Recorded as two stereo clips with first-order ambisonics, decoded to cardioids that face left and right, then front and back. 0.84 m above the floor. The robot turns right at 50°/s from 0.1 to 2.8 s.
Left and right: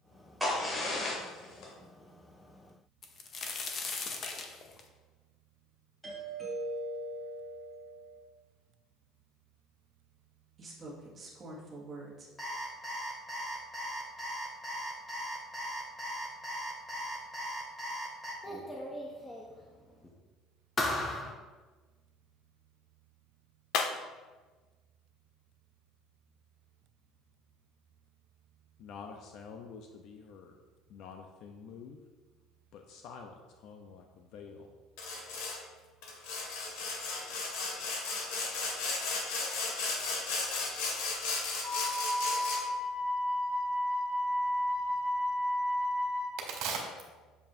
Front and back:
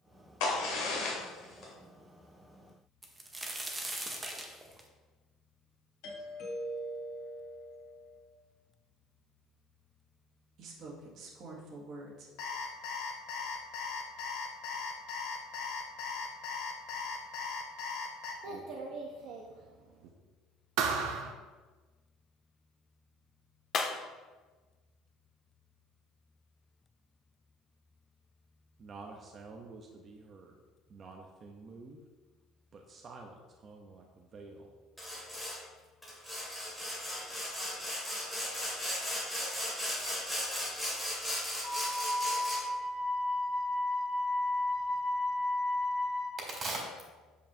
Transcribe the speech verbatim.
He spoke in scornful words. The dirty pig. Not a sound was to be heard, not a thing moved, but silence hung like a veil.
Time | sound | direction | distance
0.4 | a crack | 5° right | 2 m
3.0 | a crack | 115° left | 0.7 m
6.0 | a doorbell | 5° right | 2.5 m
10.6 | a woman speaking | 150° right | 1.4 m
12.4 | an alarm clock | 10° left | 1.4 m
18.4 | a child speaking | 170° left | 0.8 m
20.8 | a thud | 160° left | 0.7 m
23.7 | breaking glass | 60° left | 0.7 m
28.8 | a man speaking | 120° left | 0.5 m
35.0 | sawing | 90° left | 1.8 m
41.6 | a flute | 100° left | 2.5 m
46.4 | a crack | 115° right | 1.5 m